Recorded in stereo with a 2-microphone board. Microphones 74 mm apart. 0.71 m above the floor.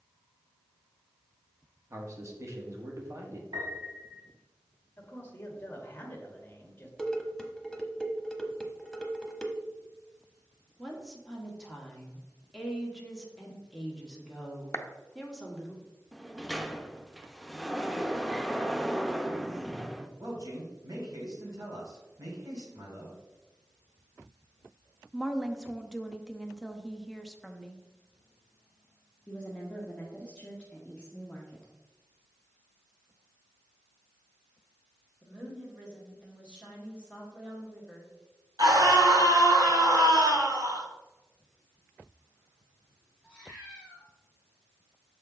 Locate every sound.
1.9 s a man speaking: 45° right (ahead or behind), 1.6 m
3.5 s a piano: 65° right (ahead or behind), 1.8 m
5.0 s a man speaking: 30° left (ahead or behind), 1.6 m
7.0 s dishes clattering: 5° left (ahead or behind), 0.9 m
10.8 s a woman speaking: centre (ahead or behind), 1.6 m
14.7 s a clap: 40° left (ahead or behind), 0.6 m
16.1 s a sliding door: centre (ahead or behind), 0.6 m
20.2 s a man speaking: 55° right (ahead or behind), 3 m
25.1 s a woman speaking: centre (ahead or behind), 0.7 m
29.3 s a woman speaking: 15° left (ahead or behind), 1.0 m
35.2 s a woman speaking: 15° right (ahead or behind), 1.9 m
38.6 s a scream: 70° right (ahead or behind), 2 m
43.2 s a cat meowing: 25° right (ahead or behind), 2.5 m